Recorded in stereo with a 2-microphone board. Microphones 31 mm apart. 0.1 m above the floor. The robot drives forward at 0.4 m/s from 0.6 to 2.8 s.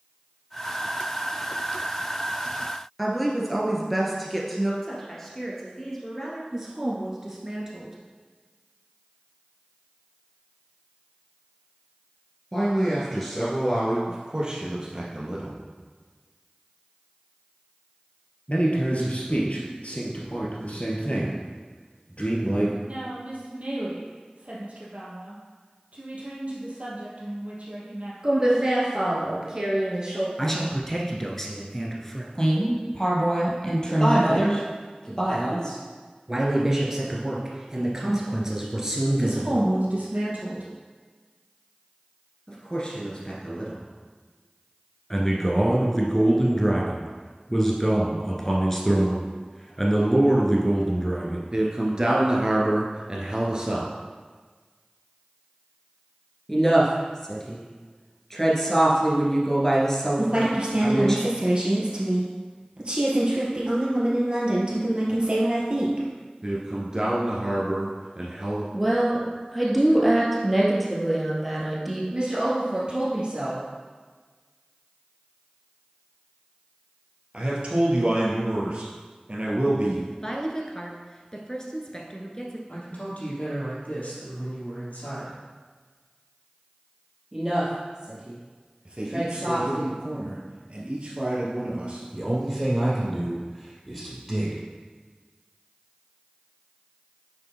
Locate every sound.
3.0 s a woman speaking: centre (ahead or behind), 1.6 m
4.8 s a woman speaking: 15° left (ahead or behind), 1.8 m
6.5 s a woman speaking: 20° right (ahead or behind), 1.3 m
12.5 s a man speaking: 15° left (ahead or behind), 1.5 m
14.1 s a man speaking: 25° right (ahead or behind), 2 m
18.5 s a man speaking: 55° left (ahead or behind), 2 m
22.9 s a woman speaking: 55° right (ahead or behind), 2.5 m
28.2 s a woman speaking: 25° right (ahead or behind), 1.9 m
30.4 s a man speaking: 10° left (ahead or behind), 1.2 m
32.4 s a woman speaking: 25° left (ahead or behind), 2 m
33.9 s a man speaking: 25° left (ahead or behind), 3 m
36.3 s a man speaking: 20° right (ahead or behind), 1.8 m
39.2 s a woman speaking: 55° right (ahead or behind), 3 m
42.5 s a man speaking: 30° left (ahead or behind), 1.9 m
45.1 s a man speaking: 10° left (ahead or behind), 1.3 m
51.5 s a man speaking: 35° right (ahead or behind), 1.4 m
56.5 s a woman speaking: 15° left (ahead or behind), 1.7 m
60.2 s a woman speaking: 40° right (ahead or behind), 2.5 m
66.4 s a man speaking: 25° right (ahead or behind), 1.2 m
68.7 s a woman speaking: 5° right (ahead or behind), 1.8 m
72.1 s a woman speaking: 35° right (ahead or behind), 1.8 m
77.3 s a man speaking: 50° right (ahead or behind), 1.9 m
80.1 s a woman speaking: 20° left (ahead or behind), 1.1 m
82.7 s a man speaking: 60° left (ahead or behind), 3 m
87.3 s a woman speaking: 20° right (ahead or behind), 2 m
88.8 s a man speaking: 45° right (ahead or behind), 2 m
92.1 s a man speaking: 5° right (ahead or behind), 2.5 m